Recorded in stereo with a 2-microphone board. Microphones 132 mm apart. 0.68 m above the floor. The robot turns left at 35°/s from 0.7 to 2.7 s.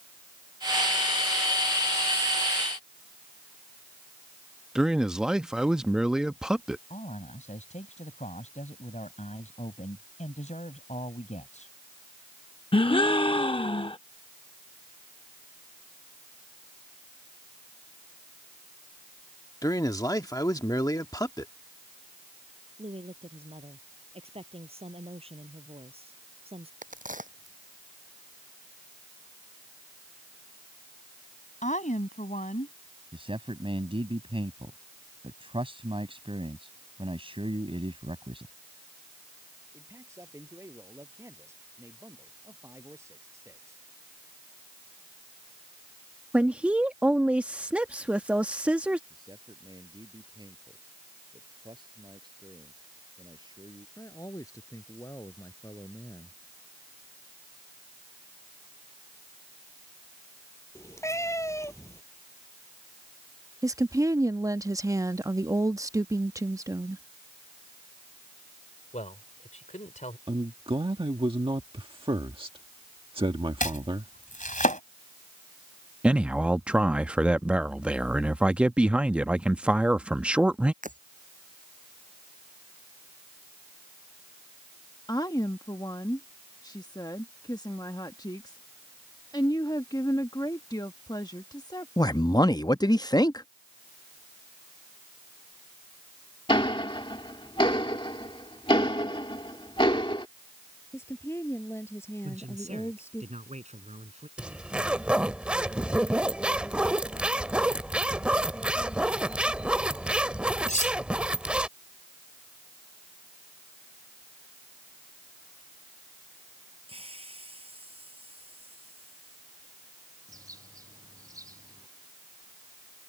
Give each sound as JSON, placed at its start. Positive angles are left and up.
{"t": 4.8, "sound": "a man speaking", "side_deg": -5}
{"t": 6.9, "sound": "a man speaking", "side_deg": 65}
{"t": 12.7, "sound": "a gasp", "side_deg": 45}
{"t": 19.6, "sound": "a man speaking", "side_deg": 30}
{"t": 22.8, "sound": "a woman speaking", "side_deg": -50}
{"t": 26.8, "sound": "a crack", "side_deg": -85}
{"t": 31.6, "sound": "a woman speaking", "side_deg": 70}
{"t": 33.1, "sound": "a man speaking", "side_deg": -45}
{"t": 39.7, "sound": "a man speaking", "side_deg": -20}
{"t": 46.3, "sound": "a woman speaking", "side_deg": -10}
{"t": 49.1, "sound": "a man speaking", "side_deg": -35}
{"t": 54.0, "sound": "a man speaking", "side_deg": 25}
{"t": 60.8, "sound": "a cat meowing", "side_deg": 25}
{"t": 63.6, "sound": "a woman speaking", "side_deg": -25}
{"t": 68.9, "sound": "a man speaking", "side_deg": 65}
{"t": 70.3, "sound": "a man speaking", "side_deg": -40}
{"t": 73.6, "sound": "chopping", "side_deg": 85}
{"t": 76.0, "sound": "a man speaking", "side_deg": -10}
{"t": 80.8, "sound": "breaking glass", "side_deg": -80}
{"t": 85.1, "sound": "a woman speaking", "side_deg": 30}
{"t": 92.0, "sound": "a man speaking", "side_deg": 30}
{"t": 96.5, "sound": "ticking", "side_deg": 40}
{"t": 100.9, "sound": "a woman speaking", "side_deg": 20}
{"t": 102.2, "sound": "a man speaking", "side_deg": -60}
{"t": 104.4, "sound": "a zipper", "side_deg": -10}
{"t": 110.7, "sound": "cutlery clinking", "side_deg": 75}
{"t": 116.9, "sound": "a hiss", "side_deg": -45}
{"t": 120.3, "sound": "a bird", "side_deg": -25}